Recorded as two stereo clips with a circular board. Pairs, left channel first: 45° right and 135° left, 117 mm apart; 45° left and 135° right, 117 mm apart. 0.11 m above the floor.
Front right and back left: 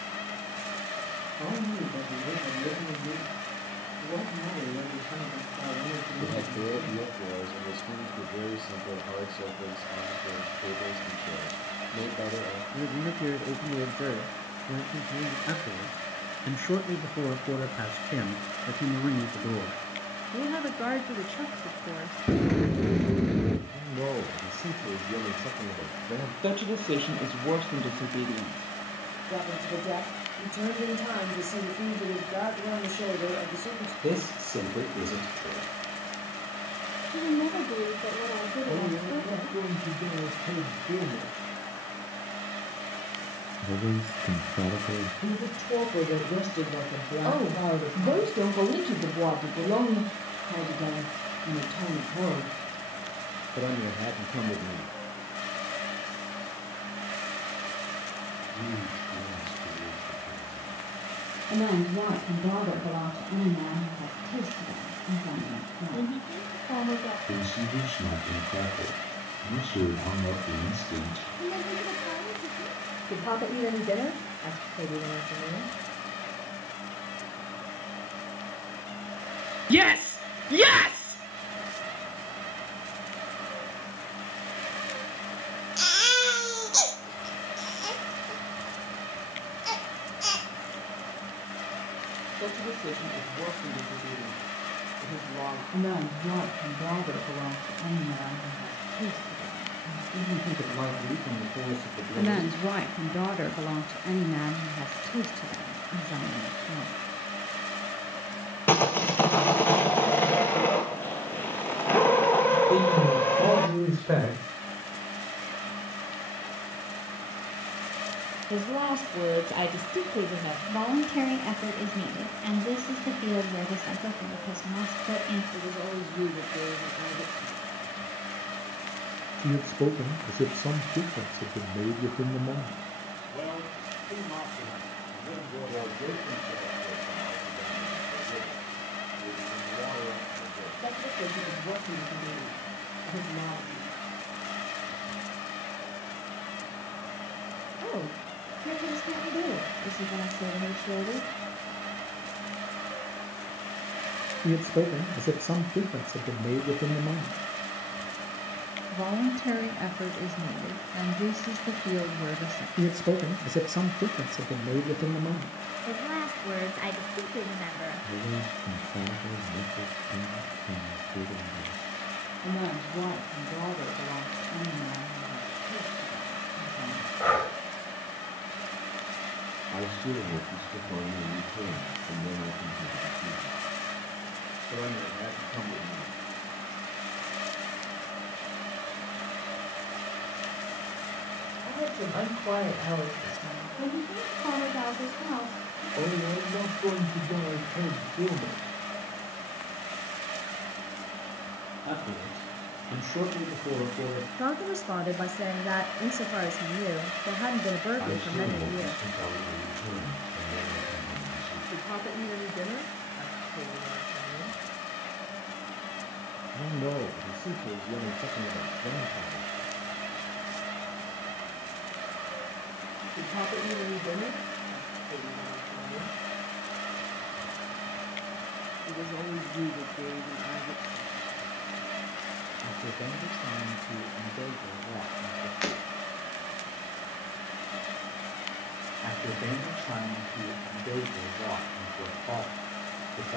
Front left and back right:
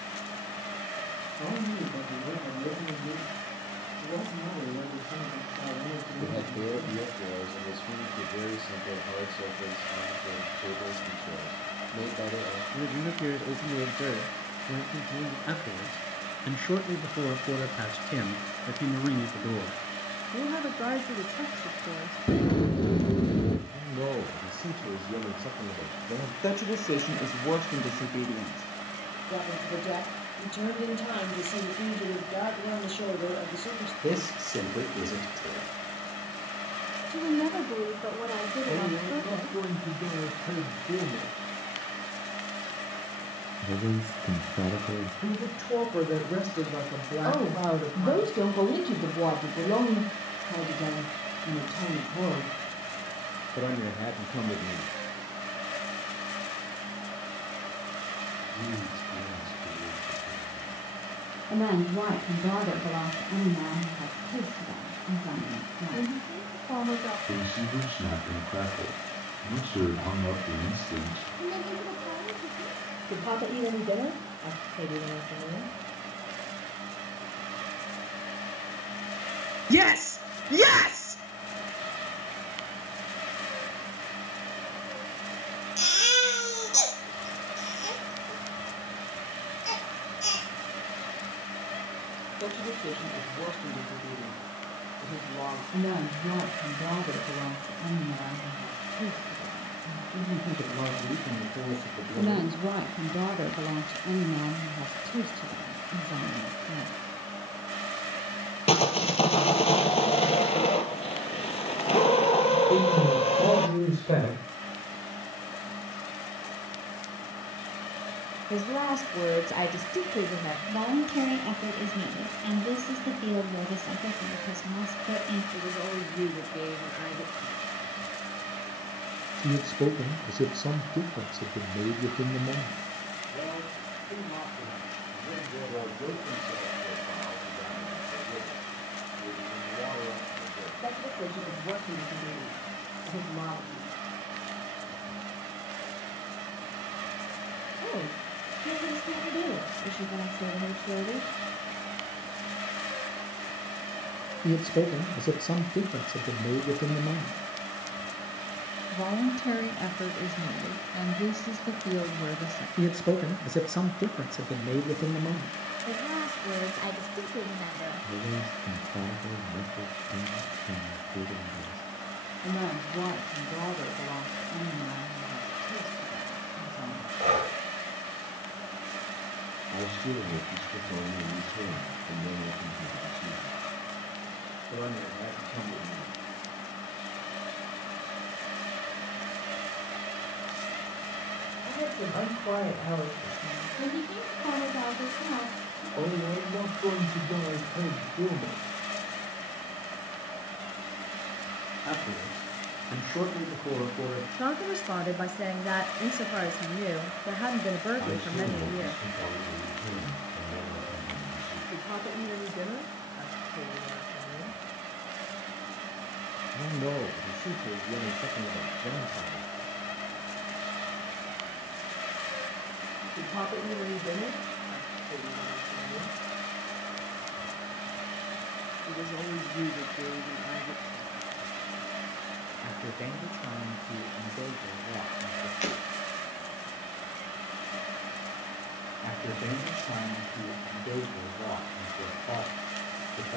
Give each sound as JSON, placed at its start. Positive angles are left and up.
{"t": 1.4, "sound": "a man speaking", "azimuth_deg": 65, "distance_m": 6.5}
{"t": 6.2, "sound": "a man speaking", "azimuth_deg": 0, "distance_m": 3.0}
{"t": 12.7, "sound": "a man speaking", "azimuth_deg": 165, "distance_m": 1.2}
{"t": 15.5, "sound": "a man speaking", "azimuth_deg": -15, "distance_m": 1.3}
{"t": 20.3, "sound": "a woman speaking", "azimuth_deg": -155, "distance_m": 1.2}
{"t": 22.3, "sound": "a sliding door", "azimuth_deg": 45, "distance_m": 1.6}
{"t": 23.7, "sound": "a man speaking", "azimuth_deg": -160, "distance_m": 2.5}
{"t": 26.4, "sound": "a woman speaking", "azimuth_deg": 105, "distance_m": 2.0}
{"t": 29.3, "sound": "a woman speaking", "azimuth_deg": 70, "distance_m": 3.5}
{"t": 34.0, "sound": "a man speaking", "azimuth_deg": 170, "distance_m": 4.5}
{"t": 37.1, "sound": "a woman speaking", "azimuth_deg": -50, "distance_m": 3.0}
{"t": 38.7, "sound": "a man speaking", "azimuth_deg": 130, "distance_m": 5.5}
{"t": 43.6, "sound": "a man speaking", "azimuth_deg": -5, "distance_m": 1.2}
{"t": 45.2, "sound": "a woman speaking", "azimuth_deg": -25, "distance_m": 4.0}
{"t": 47.2, "sound": "a woman speaking", "azimuth_deg": 95, "distance_m": 3.5}
{"t": 53.6, "sound": "a man speaking", "azimuth_deg": 95, "distance_m": 2.0}
{"t": 58.5, "sound": "a man speaking", "azimuth_deg": -85, "distance_m": 3.0}
{"t": 61.5, "sound": "a woman speaking", "azimuth_deg": 150, "distance_m": 3.5}
{"t": 65.9, "sound": "a woman speaking", "azimuth_deg": -20, "distance_m": 3.5}
{"t": 67.3, "sound": "a man speaking", "azimuth_deg": -55, "distance_m": 3.5}
{"t": 71.4, "sound": "a woman speaking", "azimuth_deg": -105, "distance_m": 2.5}
{"t": 73.1, "sound": "a woman speaking", "azimuth_deg": -105, "distance_m": 2.5}
{"t": 79.7, "sound": "a shout", "azimuth_deg": -165, "distance_m": 1.2}
{"t": 85.8, "sound": "a baby crying", "azimuth_deg": 45, "distance_m": 2.5}
{"t": 92.4, "sound": "a woman speaking", "azimuth_deg": 80, "distance_m": 3.5}
{"t": 95.7, "sound": "a woman speaking", "azimuth_deg": -170, "distance_m": 4.0}
{"t": 100.1, "sound": "a man speaking", "azimuth_deg": -135, "distance_m": 3.5}
{"t": 102.2, "sound": "a woman speaking", "azimuth_deg": -125, "distance_m": 1.6}
{"t": 108.7, "sound": "sawing", "azimuth_deg": 25, "distance_m": 1.5}
{"t": 112.7, "sound": "a man speaking", "azimuth_deg": 70, "distance_m": 6.5}
{"t": 118.5, "sound": "a woman speaking", "azimuth_deg": 100, "distance_m": 2.5}
{"t": 120.7, "sound": "a woman speaking", "azimuth_deg": -145, "distance_m": 2.5}
{"t": 125.5, "sound": "a woman speaking", "azimuth_deg": 150, "distance_m": 2.0}
{"t": 129.4, "sound": "a man speaking", "azimuth_deg": -165, "distance_m": 1.7}
{"t": 133.3, "sound": "a man speaking", "azimuth_deg": 40, "distance_m": 7.0}
{"t": 135.7, "sound": "a man speaking", "azimuth_deg": 130, "distance_m": 4.0}
{"t": 140.8, "sound": "a woman speaking", "azimuth_deg": -30, "distance_m": 4.0}
{"t": 147.8, "sound": "a woman speaking", "azimuth_deg": 20, "distance_m": 3.0}
{"t": 154.4, "sound": "a man speaking", "azimuth_deg": 70, "distance_m": 2.0}
{"t": 158.9, "sound": "a woman speaking", "azimuth_deg": 90, "distance_m": 1.4}
{"t": 162.8, "sound": "a man speaking", "azimuth_deg": 125, "distance_m": 1.9}
{"t": 165.9, "sound": "a woman speaking", "azimuth_deg": -155, "distance_m": 1.5}
{"t": 168.0, "sound": "a man speaking", "azimuth_deg": -50, "distance_m": 2.5}
{"t": 172.4, "sound": "a woman speaking", "azimuth_deg": -10, "distance_m": 4.5}
{"t": 177.2, "sound": "breathing", "azimuth_deg": -120, "distance_m": 4.0}
{"t": 179.7, "sound": "a man speaking", "azimuth_deg": -150, "distance_m": 4.0}
{"t": 184.7, "sound": "a man speaking", "azimuth_deg": 65, "distance_m": 6.0}
{"t": 191.7, "sound": "a woman speaking", "azimuth_deg": 80, "distance_m": 6.5}
{"t": 193.8, "sound": "a woman speaking", "azimuth_deg": 20, "distance_m": 4.0}
{"t": 196.0, "sound": "a man speaking", "azimuth_deg": 175, "distance_m": 4.5}
{"t": 201.8, "sound": "a man speaking", "azimuth_deg": 120, "distance_m": 5.0}
{"t": 204.4, "sound": "a woman speaking", "azimuth_deg": 155, "distance_m": 1.4}
{"t": 208.0, "sound": "a man speaking", "azimuth_deg": 50, "distance_m": 8.0}
{"t": 211.7, "sound": "a woman speaking", "azimuth_deg": -100, "distance_m": 1.8}
{"t": 216.5, "sound": "a man speaking", "azimuth_deg": -35, "distance_m": 1.6}
{"t": 223.2, "sound": "a woman speaking", "azimuth_deg": 155, "distance_m": 4.5}
{"t": 228.9, "sound": "a woman speaking", "azimuth_deg": 80, "distance_m": 1.6}
{"t": 232.6, "sound": "a man speaking", "azimuth_deg": -70, "distance_m": 2.5}
{"t": 235.6, "sound": "breaking glass", "azimuth_deg": 40, "distance_m": 5.0}
{"t": 239.0, "sound": "a man speaking", "azimuth_deg": 55, "distance_m": 7.0}